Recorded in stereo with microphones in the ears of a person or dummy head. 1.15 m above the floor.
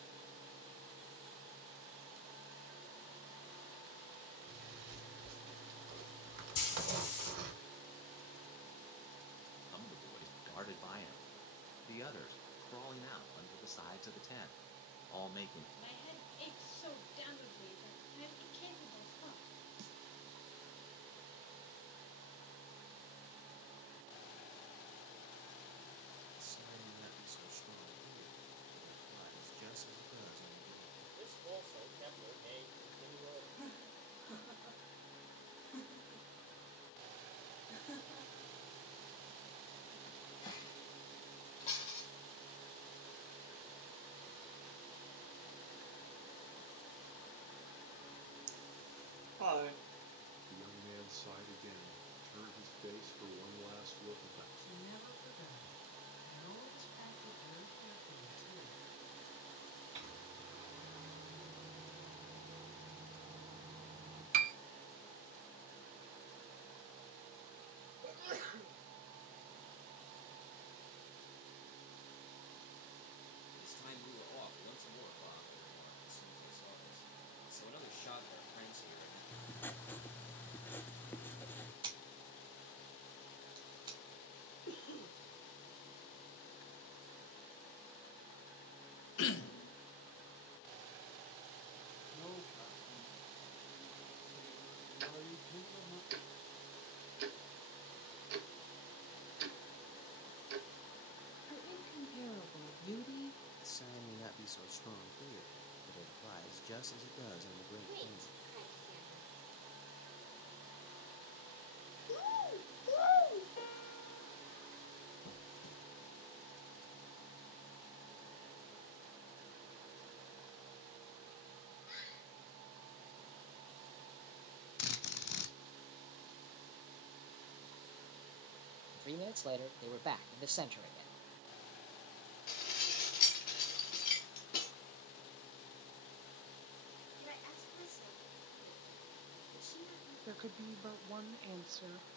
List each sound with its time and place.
4.5 s a zipper: 55° right (ahead or behind), 3 m
6.5 s frying: 60° left (ahead or behind), 4.5 m
9.7 s a man speaking: 15° left (ahead or behind), 1.1 m
15.8 s a woman speaking: 35° left (ahead or behind), 1.9 m
19.8 s a snare drum: 55° right (ahead or behind), 0.9 m
26.4 s a man speaking: 65° right (ahead or behind), 1.6 m
31.1 s a man speaking: 15° right (ahead or behind), 3 m
33.6 s laughter: 10° left (ahead or behind), 2.5 m
40.0 s a cupboard door: 20° left (ahead or behind), 2 m
41.7 s dishes clattering: 40° left (ahead or behind), 3.5 m
48.5 s laughter: 75° right (ahead or behind), 1.4 m
50.5 s a man speaking: 20° right (ahead or behind), 1.1 m
54.6 s a woman speaking: 60° left (ahead or behind), 4.5 m
60.0 s a microwave: 30° right (ahead or behind), 2.5 m
64.3 s a piano: 40° right (ahead or behind), 0.7 m
68.0 s a sneeze: 45° right (ahead or behind), 1.4 m
73.5 s a man speaking: 40° left (ahead or behind), 1.2 m
79.3 s writing: 10° left (ahead or behind), 0.5 m
81.8 s scissors: 25° right (ahead or behind), 1.4 m
84.7 s a cough: 65° left (ahead or behind), 3.5 m
89.2 s throat clearing: 65° left (ahead or behind), 1.1 m
92.1 s a man speaking: 10° left (ahead or behind), 1.7 m
95.0 s ticking: 55° right (ahead or behind), 1.5 m
101.5 s a woman speaking: 20° left (ahead or behind), 1.4 m
103.6 s a man speaking: 15° left (ahead or behind), 0.5 m
107.8 s a woman speaking: 45° right (ahead or behind), 3.5 m
112.1 s a bird: 75° left (ahead or behind), 0.7 m
113.6 s a piano: 30° left (ahead or behind), 0.9 m
115.2 s a squeak: 65° left (ahead or behind), 3 m
121.9 s a bird: 55° left (ahead or behind), 4 m
124.8 s a drill: 55° left (ahead or behind), 0.8 m
128.9 s a man speaking: 30° right (ahead or behind), 0.5 m
132.5 s dishes clattering: 50° left (ahead or behind), 1.6 m
137.2 s a woman speaking: 75° left (ahead or behind), 2.5 m
140.3 s a woman speaking: 25° right (ahead or behind), 0.6 m